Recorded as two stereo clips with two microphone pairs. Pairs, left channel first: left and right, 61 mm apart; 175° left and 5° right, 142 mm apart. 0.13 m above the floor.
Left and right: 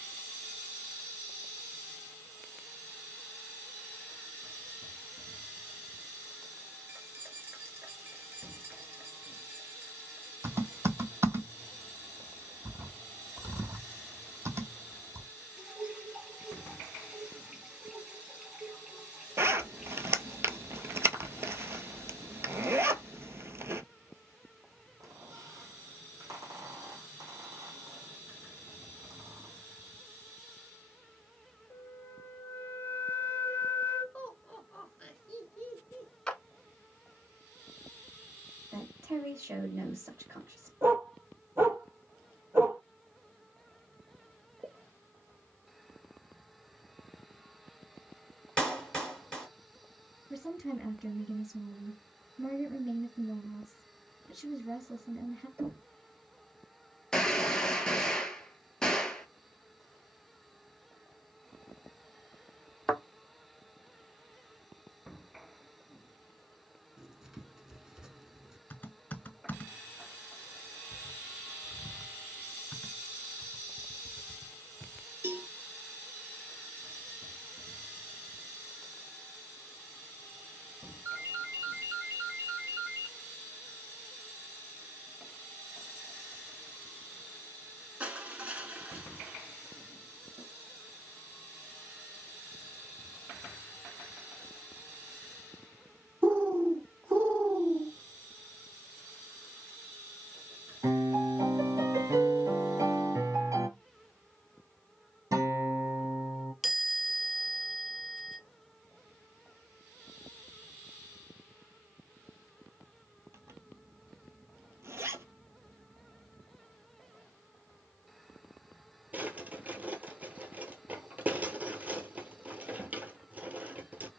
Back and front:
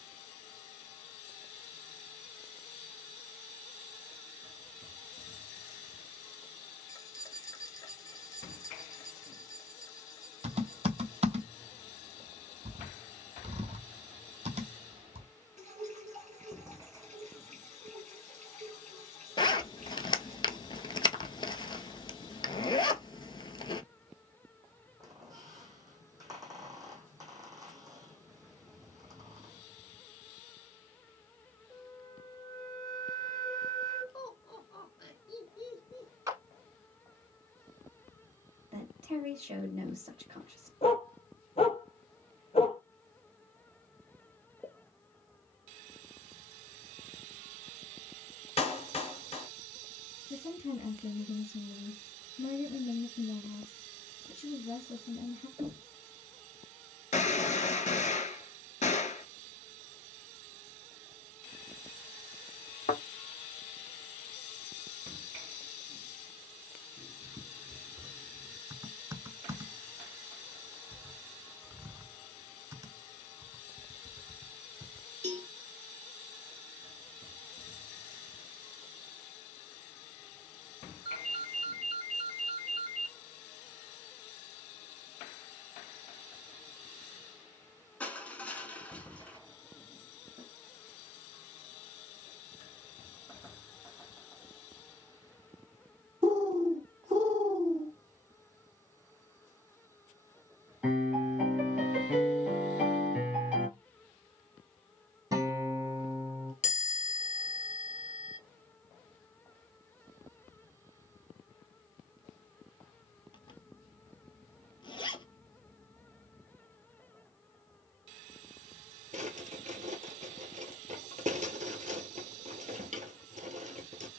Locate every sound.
6.9 s keys jangling: 130° right, 1.3 m
10.4 s typing on a keyboard: 45° right, 0.7 m
15.6 s dripping: 25° right, 1.6 m
19.4 s a zipper: 135° right, 0.5 m
25.0 s a squeak: 70° right, 1.6 m
31.7 s a flute: 130° left, 1.3 m
34.1 s laughter: 150° left, 1.7 m
36.3 s a clap: 25° left, 0.9 m
38.7 s a woman speaking: 45° right, 2.5 m
40.8 s a dog barking: 140° right, 1.0 m
44.6 s a pop: 105° right, 0.6 m
48.6 s a clap: 165° left, 1.8 m
50.3 s a woman speaking: straight behind, 2 m
55.6 s knocking: 45° right, 2 m
57.1 s a gunshot: 165° left, 0.8 m
62.9 s a thud: 175° left, 1.3 m
67.0 s writing: 35° right, 0.6 m
68.7 s typing on a keyboard: 55° left, 0.5 m
75.2 s a cowbell: 40° right, 0.5 m
81.0 s a ringtone: 55° right, 2 m
88.0 s crushing: 120° right, 0.8 m
90.4 s a snare drum: 75° right, 2 m
96.2 s a bird: 35° right, 2 m
100.8 s a piano: 85° right, 1.7 m
105.3 s a guitar: 70° right, 1.4 m
106.6 s a chime: straight behind, 0.7 m
113.3 s a zipper: 135° right, 0.7 m
119.1 s a drawer: 30° right, 0.8 m